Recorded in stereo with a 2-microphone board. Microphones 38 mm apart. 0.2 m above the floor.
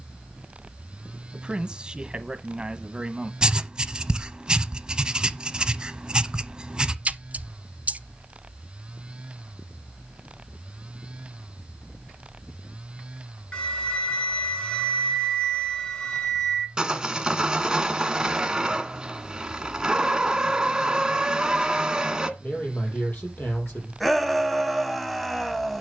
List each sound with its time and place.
1.3 s a man speaking: 25° right (ahead or behind), 1.3 m
3.4 s writing: 25° right (ahead or behind), 0.7 m
7.0 s a splash: 40° right (ahead or behind), 0.6 m
13.5 s a flute: 20° left (ahead or behind), 2 m
16.8 s sawing: 15° right (ahead or behind), 1.6 m
22.4 s a man speaking: 55° left (ahead or behind), 6.5 m
24.0 s a shout: centre (ahead or behind), 1.4 m